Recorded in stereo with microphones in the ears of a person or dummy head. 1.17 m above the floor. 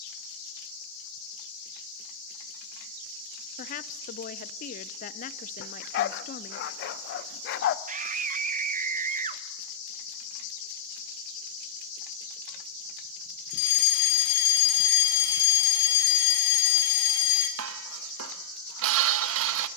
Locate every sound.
3.6 s a woman speaking: 35° left (ahead or behind), 0.8 m
5.6 s a dog barking: 40° left (ahead or behind), 0.7 m
7.9 s a scream: 40° right (ahead or behind), 0.7 m
13.5 s a fire alarm: 70° left (ahead or behind), 5 m
17.6 s dishes clattering: 70° right (ahead or behind), 1.1 m